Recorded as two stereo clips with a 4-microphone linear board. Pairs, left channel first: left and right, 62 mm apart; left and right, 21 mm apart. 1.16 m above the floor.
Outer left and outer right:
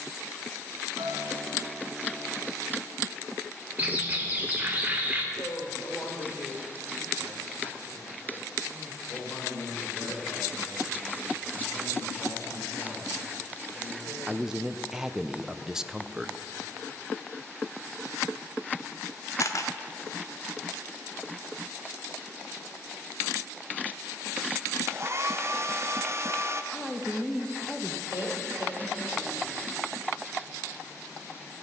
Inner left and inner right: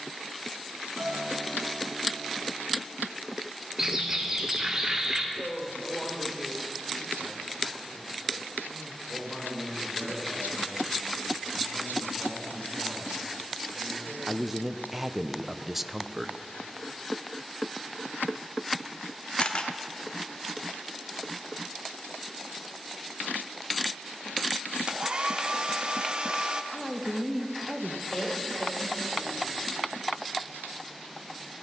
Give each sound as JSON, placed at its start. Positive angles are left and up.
{"t": 1.0, "sound": "a guitar", "side_deg": -50, "distance_m": 5.0}
{"t": 3.8, "sound": "a bird", "side_deg": -25, "distance_m": 2.0}
{"t": 5.3, "sound": "a woman speaking", "side_deg": 80, "distance_m": 3.5}
{"t": 9.1, "sound": "a man speaking", "side_deg": 35, "distance_m": 4.0}
{"t": 14.3, "sound": "a man speaking", "side_deg": -10, "distance_m": 0.5}
{"t": 19.4, "sound": "a camera shutter", "side_deg": 60, "distance_m": 1.1}
{"t": 24.9, "sound": "a hair dryer", "side_deg": -45, "distance_m": 0.7}
{"t": 26.7, "sound": "a woman speaking", "side_deg": 0, "distance_m": 1.1}
{"t": 28.1, "sound": "a woman speaking", "side_deg": 80, "distance_m": 4.5}